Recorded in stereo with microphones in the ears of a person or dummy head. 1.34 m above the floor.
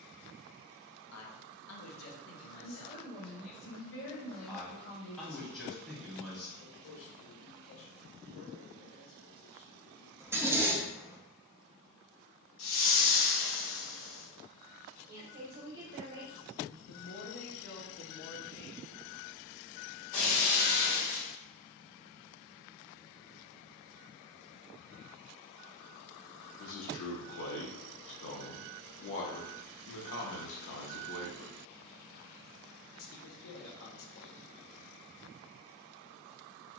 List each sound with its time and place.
1.1 s a man speaking: 75° left (ahead or behind), 0.7 m; by 3.6 s 70° left (ahead or behind), 2.0 m
2.6 s a woman speaking: 50° left (ahead or behind), 1.5 m
4.5 s a man speaking: 10° left (ahead or behind), 1.0 m
6.6 s a man speaking: 80° left, 1.8 m
10.2 s a zipper: 10° right (ahead or behind), 0.5 m
12.6 s a whoosh: 50° left (ahead or behind), 1.5 m
15.0 s a woman speaking: 50° right (ahead or behind), 1.0 m
16.9 s a woman speaking: 60° left (ahead or behind), 0.9 m
20.1 s breaking glass: 60° left (ahead or behind), 1.3 m
26.6 s a man speaking: 70° left (ahead or behind), 0.9 m
32.9 s a man speaking: 75° left (ahead or behind), 1.0 m